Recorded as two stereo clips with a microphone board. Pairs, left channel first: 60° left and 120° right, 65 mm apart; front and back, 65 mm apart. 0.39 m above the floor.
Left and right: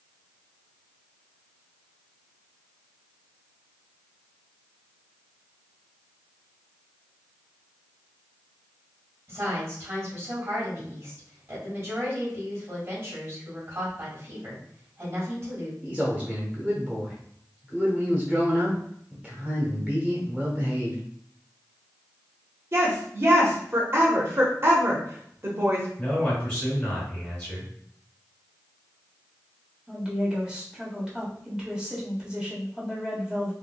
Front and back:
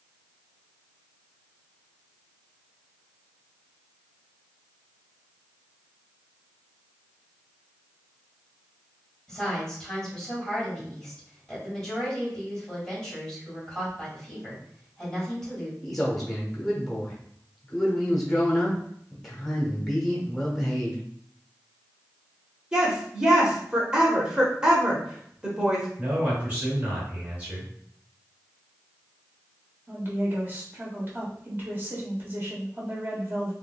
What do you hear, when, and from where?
9.3 s a woman speaking: 80° right, 1.7 m
15.8 s a man speaking: 75° right, 0.8 m
22.7 s a woman speaking: 105° right, 1.0 m
26.0 s a man speaking: 125° left, 1.9 m
29.9 s a woman speaking: 175° left, 1.5 m